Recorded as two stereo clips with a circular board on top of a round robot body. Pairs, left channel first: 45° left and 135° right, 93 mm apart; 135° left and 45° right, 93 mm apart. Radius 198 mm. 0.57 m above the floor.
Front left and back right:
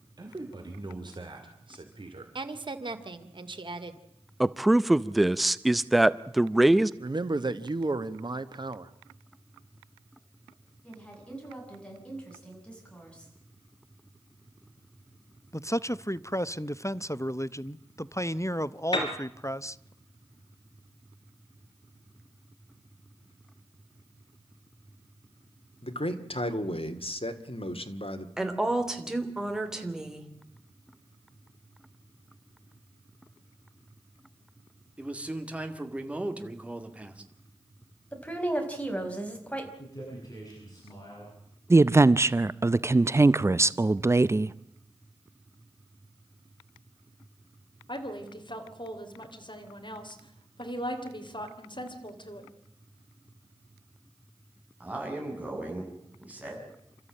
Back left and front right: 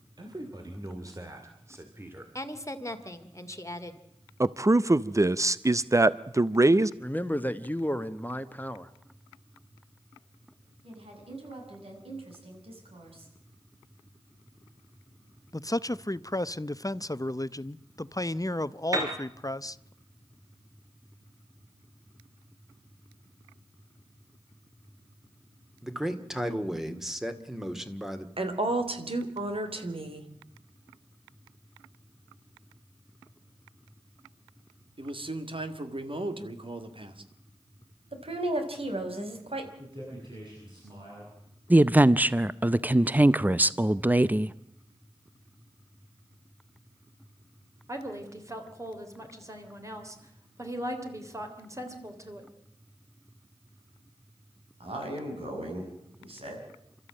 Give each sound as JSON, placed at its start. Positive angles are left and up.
{"t": 0.2, "sound": "a man speaking", "azimuth_deg": -90, "distance_m": 3.0}
{"t": 2.4, "sound": "a woman speaking", "azimuth_deg": -170, "distance_m": 2.0}
{"t": 4.4, "sound": "a man speaking", "azimuth_deg": -45, "distance_m": 0.8}
{"t": 7.0, "sound": "a man speaking", "azimuth_deg": -155, "distance_m": 1.5}
{"t": 10.8, "sound": "a woman speaking", "azimuth_deg": -35, "distance_m": 7.5}
{"t": 15.5, "sound": "a man speaking", "azimuth_deg": 95, "distance_m": 0.8}
{"t": 18.9, "sound": "a piano", "azimuth_deg": 10, "distance_m": 4.5}
{"t": 25.8, "sound": "a man speaking", "azimuth_deg": 40, "distance_m": 2.0}
{"t": 28.4, "sound": "a woman speaking", "azimuth_deg": -50, "distance_m": 3.5}
{"t": 35.0, "sound": "a man speaking", "azimuth_deg": -60, "distance_m": 2.5}
{"t": 38.1, "sound": "a woman speaking", "azimuth_deg": -30, "distance_m": 4.0}
{"t": 39.8, "sound": "a man speaking", "azimuth_deg": -10, "distance_m": 9.5}
{"t": 41.7, "sound": "a woman speaking", "azimuth_deg": -100, "distance_m": 0.8}
{"t": 47.9, "sound": "a woman speaking", "azimuth_deg": 15, "distance_m": 3.0}
{"t": 54.8, "sound": "a man speaking", "azimuth_deg": -60, "distance_m": 7.5}